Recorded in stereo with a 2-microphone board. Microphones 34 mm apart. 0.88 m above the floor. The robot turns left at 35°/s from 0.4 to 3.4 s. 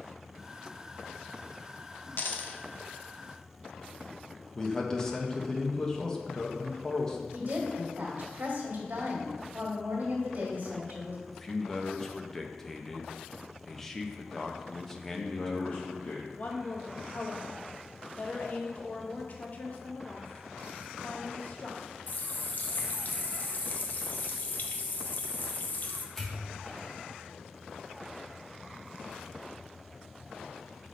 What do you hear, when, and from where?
2.2 s a dropped coin: 60° left (ahead or behind), 0.8 m; by 2.6 s 50° left (ahead or behind), 0.8 m
4.5 s a man speaking: 20° left (ahead or behind), 0.9 m
7.3 s a woman speaking: 60° right (ahead or behind), 1.6 m
11.3 s a man speaking: 10° left (ahead or behind), 0.6 m
14.9 s a man speaking: 35° left (ahead or behind), 0.8 m
16.4 s a woman speaking: 45° left (ahead or behind), 1.0 m
22.1 s a running tap: 55° left (ahead or behind), 0.6 m
26.1 s a pop: 10° left (ahead or behind), 1.7 m